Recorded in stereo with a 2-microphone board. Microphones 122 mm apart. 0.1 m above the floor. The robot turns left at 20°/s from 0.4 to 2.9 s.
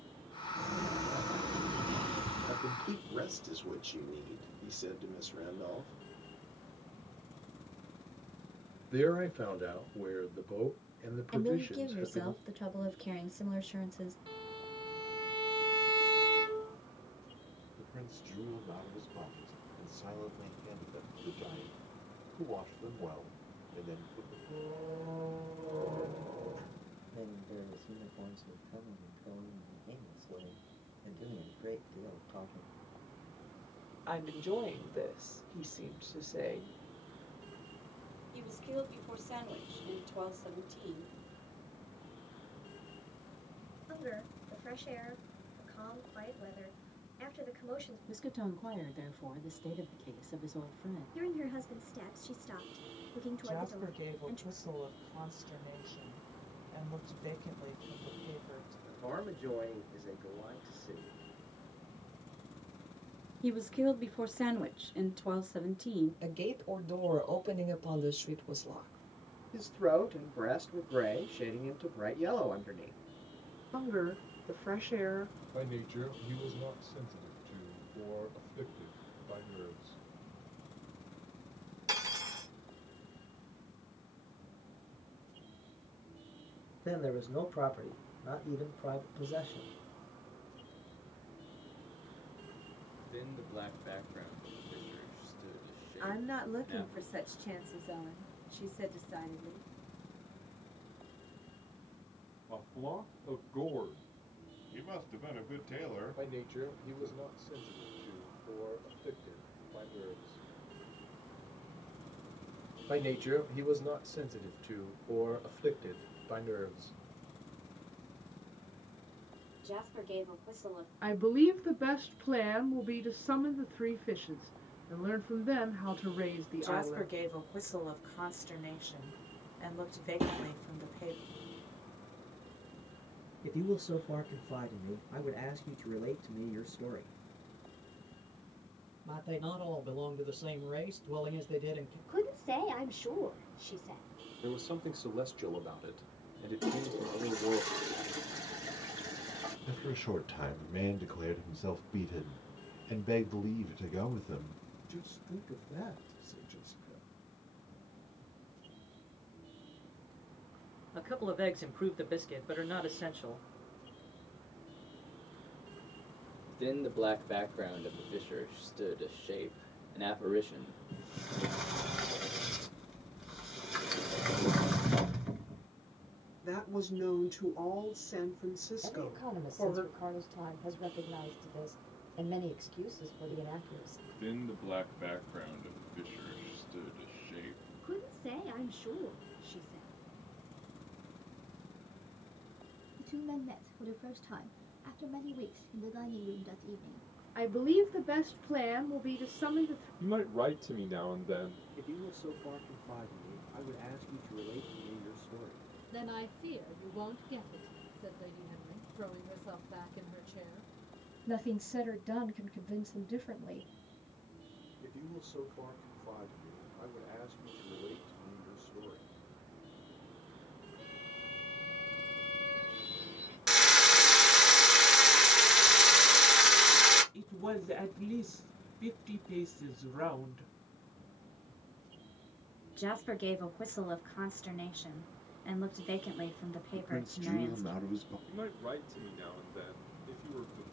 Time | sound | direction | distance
0.6 | a sliding door | 30° right | 0.7 m
2.5 | a man speaking | 55° right (ahead or behind) | 1.9 m
8.9 | a man speaking | 10° right (ahead or behind) | 1.6 m
11.3 | a woman speaking | centre (ahead or behind) | 1.1 m
14.3 | a violin | 45° right (ahead or behind) | 0.6 m
17.8 | a man speaking | 35° right (ahead or behind) | 1.7 m
24.5 | a squeak | 60° right (ahead or behind) | 1.0 m
27.1 | a man speaking | 45° right (ahead or behind) | 2.0 m
34.1 | a woman speaking | 20° right (ahead or behind) | 1.7 m
38.3 | a woman speaking | 60° right (ahead or behind) | 2.5 m
43.9 | a woman speaking | 5° left (ahead or behind) | 1.9 m
48.1 | a woman speaking | 5° right (ahead or behind) | 1.2 m
51.1 | a woman speaking | 5° left (ahead or behind) | 1.2 m
53.4 | a woman speaking | 35° right (ahead or behind) | 1.7 m
58.9 | a man speaking | 5° right (ahead or behind) | 1.8 m
63.4 | a woman speaking | 5° right (ahead or behind) | 1.1 m
66.2 | a woman speaking | 55° right (ahead or behind) | 2.5 m
69.5 | a man speaking | 5° left (ahead or behind) | 1.3 m
73.7 | a woman speaking | 20° right (ahead or behind) | 1.3 m
75.5 | a man speaking | 30° right (ahead or behind) | 2.0 m
81.9 | cutlery clinking | 30° right (ahead or behind) | 1.2 m
86.8 | a man speaking | 20° left (ahead or behind) | 1.7 m
93.0 | a man speaking | 25° left (ahead or behind) | 1.4 m
96.0 | a woman speaking | 15° right (ahead or behind) | 1.4 m
102.5 | a man speaking | 20° left (ahead or behind) | 1.3 m
104.7 | a man speaking | 10° left (ahead or behind) | 1.7 m
106.2 | a man speaking | 35° right (ahead or behind) | 2 m
112.9 | a man speaking | 30° right (ahead or behind) | 1.8 m
119.6 | a woman speaking | 55° right (ahead or behind) | 2 m
121.0 | a woman speaking | 15° right (ahead or behind) | 1.1 m
126.6 | a woman speaking | 20° left (ahead or behind) | 1.4 m
130.2 | a thud | 65° right (ahead or behind) | 1.5 m
133.4 | a man speaking | 25° left (ahead or behind) | 1.8 m
139.1 | a man speaking | 50° right (ahead or behind) | 2.5 m
142.1 | a woman speaking | 15° left (ahead or behind) | 1.7 m
144.4 | a man speaking | 45° right (ahead or behind) | 1.5 m
146.6 | a toilet flushing | 35° right (ahead or behind) | 2 m
149.7 | a man speaking | 35° left (ahead or behind) | 1.3 m
154.9 | a man speaking | 20° left (ahead or behind) | 1.2 m
160.9 | a man speaking | 10° right (ahead or behind) | 1.1 m
166.5 | a man speaking | 35° right (ahead or behind) | 2.0 m
170.9 | a sliding door | 5° right (ahead or behind) | 1.7 m
176.4 | a woman speaking | 25° left (ahead or behind) | 1.4 m
178.8 | a woman speaking | 50° right (ahead or behind) | 2.5 m
184.1 | a man speaking | 15° right (ahead or behind) | 1.6 m
187.8 | a woman speaking | 10° right (ahead or behind) | 1.1 m
193.0 | a woman speaking | 15° right (ahead or behind) | 1.8 m
197.3 | a woman speaking | 15° right (ahead or behind) | 1.3 m
200.0 | a man speaking | 40° right (ahead or behind) | 1.7 m
201.8 | a man speaking | 20° right (ahead or behind) | 2.0 m
205.9 | a woman speaking | 45° right (ahead or behind) | 2.5 m
211.3 | a woman speaking | 5° right (ahead or behind) | 1.3 m
214.8 | a man speaking | 40° right (ahead or behind) | 2 m
220.8 | a violin | 60° right (ahead or behind) | 1.2 m
223.5 | a drill | 5° right (ahead or behind) | 0.8 m
227.1 | a woman speaking | 5° right (ahead or behind) | 1.4 m
232.8 | a woman speaking | 15° left (ahead or behind) | 1.2 m
236.7 | a man speaking | centre (ahead or behind) | 1.1 m
238.3 | a man speaking | 30° right (ahead or behind) | 1.2 m